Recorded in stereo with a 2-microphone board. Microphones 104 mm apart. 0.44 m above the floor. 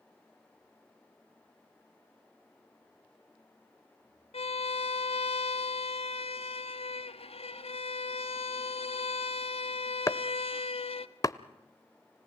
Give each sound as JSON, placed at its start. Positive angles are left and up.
{"t": 4.3, "sound": "a violin", "side_deg": 70, "distance_m": 0.5}
{"t": 10.1, "sound": "chopping", "side_deg": 35, "distance_m": 0.6}